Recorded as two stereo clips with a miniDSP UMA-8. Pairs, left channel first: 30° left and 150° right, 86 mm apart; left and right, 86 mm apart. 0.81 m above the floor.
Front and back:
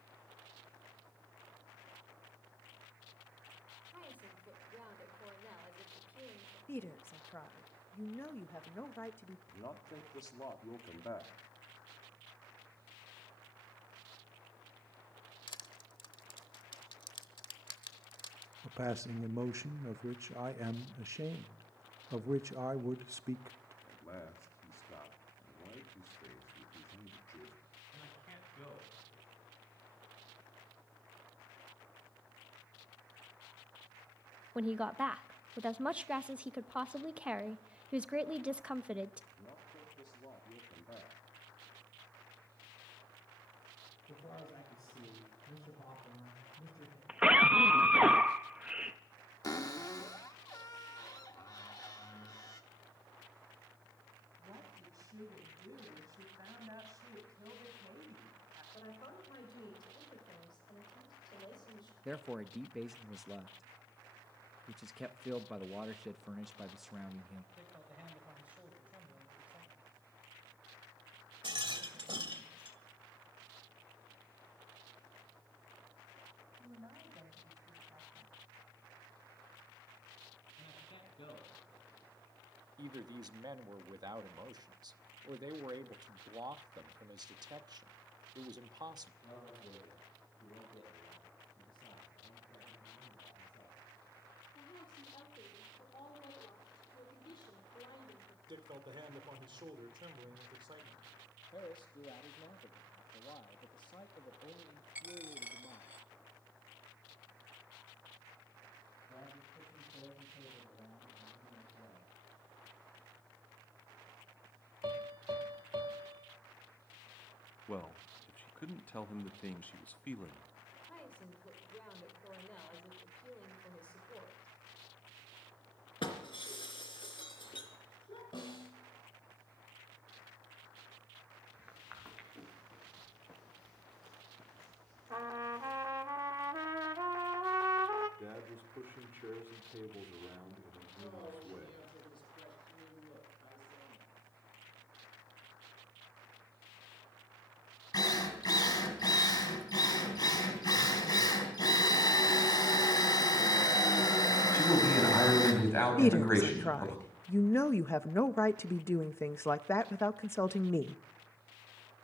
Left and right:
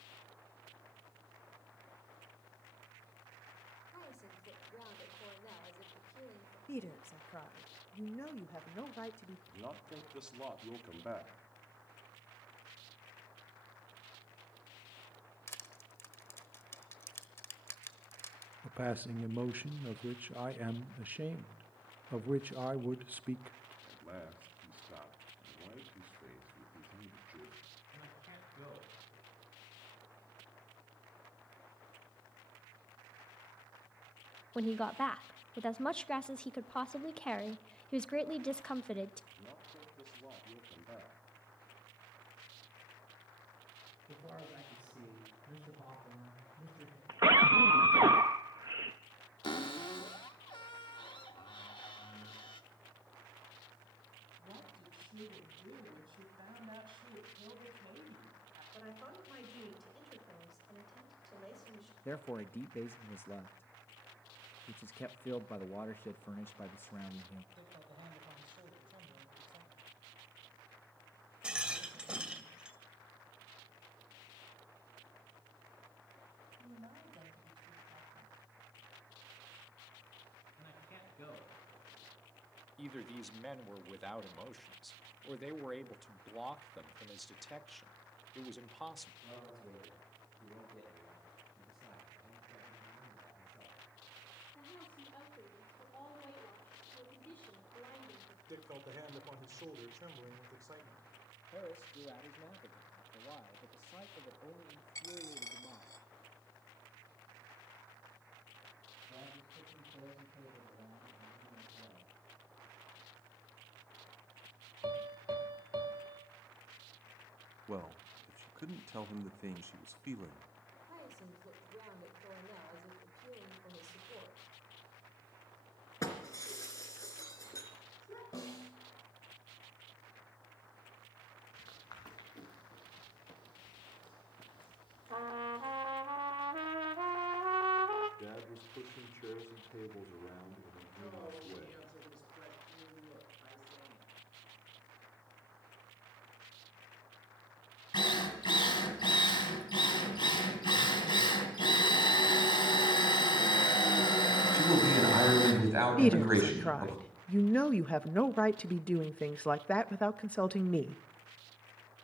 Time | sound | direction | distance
3.9 | a woman speaking | 140° left | 3 m
6.7 | a woman speaking | 60° left | 0.8 m
9.5 | a man speaking | 10° right | 1.6 m
15.5 | crushing | 35° left | 1.0 m
18.6 | a man speaking | 145° right | 0.6 m
23.8 | a man speaking | 20° right | 2 m
27.9 | a man speaking | 40° right | 7.5 m
34.5 | a woman speaking | 155° left | 0.6 m
39.3 | a man speaking | 10° left | 2.0 m
44.1 | a man speaking | 15° right | 9.5 m
47.1 | a scream | 80° right | 0.6 m
49.4 | a cupboard door | 75° left | 1.3 m
54.4 | a woman speaking | 105° right | 5 m
58.7 | a woman speaking | straight ahead | 4.5 m
62.0 | a man speaking | 125° left | 0.6 m
67.5 | a man speaking | 80° right | 4.5 m
71.4 | a rattle | 170° right | 1.9 m
76.6 | a woman speaking | 105° right | 4 m
80.6 | a man speaking | 25° left | 7.5 m
82.8 | a man speaking | straight behind | 0.9 m
89.2 | a man speaking | straight ahead | 9 m
94.5 | a woman speaking | 25° left | 3 m
98.5 | a man speaking | 135° right | 2.5 m
101.5 | a man speaking | 30° left | 0.9 m
105.0 | a dropped coin | 140° left | 0.7 m
109.1 | a man speaking | 30° right | 4.5 m
114.8 | a piano | 120° right | 1.8 m
117.7 | a man speaking | 40° right | 0.6 m
120.9 | a woman speaking | 45° right | 2.5 m
126.0 | breaking glass | 40° left | 3 m
128.3 | a snare drum | 45° left | 4 m
131.6 | footsteps | 135° left | 5 m
135.1 | a trumpet | 100° right | 1.1 m
138.2 | a man speaking | 145° left | 2.5 m
141.0 | a woman speaking | 10° left | 9.5 m
147.9 | a drill | 70° left | 3 m
154.5 | a man speaking | 30° right | 5.5 m
156.0 | a woman speaking | 30° left | 0.5 m